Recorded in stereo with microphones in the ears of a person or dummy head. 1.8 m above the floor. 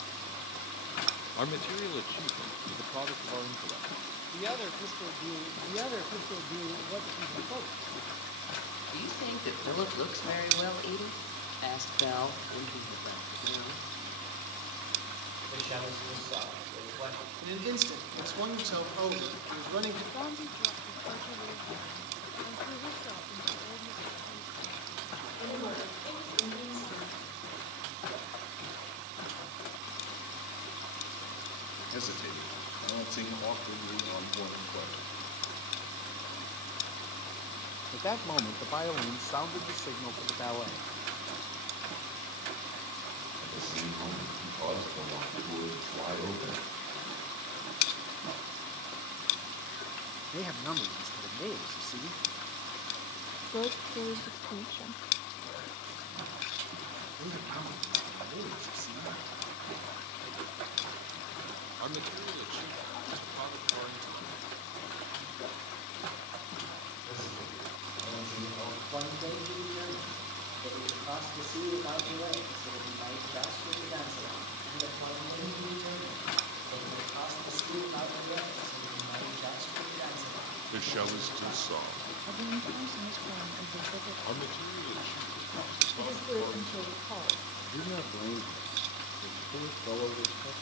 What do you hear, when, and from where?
1.4 s a man speaking: 50° left (ahead or behind), 0.7 m; by 3.9 s 30° right (ahead or behind), 1.1 m
4.3 s a woman speaking: centre (ahead or behind), 1.4 m
5.7 s a woman speaking: centre (ahead or behind), 0.8 m
8.9 s a woman speaking: 85° left, 2.5 m
15.5 s a man speaking: 30° right (ahead or behind), 8 m
17.4 s a man speaking: 85° right, 4 m
20.1 s a woman speaking: 30° left (ahead or behind), 0.9 m
25.4 s a woman speaking: 25° left (ahead or behind), 6.5 m
31.9 s a man speaking: 75° left (ahead or behind), 3 m
37.9 s a man speaking: 15° left (ahead or behind), 0.9 m
43.4 s a man speaking: 35° right (ahead or behind), 9 m
50.3 s a man speaking: 5° left (ahead or behind), 0.8 m
53.5 s a woman speaking: 20° left (ahead or behind), 0.6 m
57.2 s a man speaking: 70° right (ahead or behind), 3 m
61.8 s a man speaking: 70° right (ahead or behind), 1.4 m
67.1 s a man speaking: 15° left (ahead or behind), 8 m
68.9 s a man speaking: 20° right (ahead or behind), 5 m
75.0 s a man speaking: 70° right (ahead or behind), 10 m
80.7 s a man speaking: 70° right (ahead or behind), 1.0 m
82.3 s a woman speaking: 35° right (ahead or behind), 2 m
84.2 s a man speaking: 65° left (ahead or behind), 1.3 m
86.0 s a woman speaking: centre (ahead or behind), 2.0 m
87.6 s a man speaking: 35° left (ahead or behind), 1.4 m